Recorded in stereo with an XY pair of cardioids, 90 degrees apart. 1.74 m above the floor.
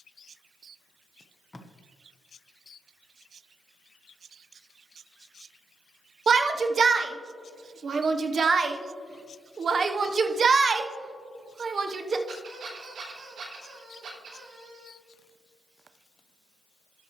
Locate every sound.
1.2 s tape being pulled: 20° left, 1.2 m
6.3 s a shout: 50° right, 1.1 m
12.3 s a squeak: 70° right, 3 m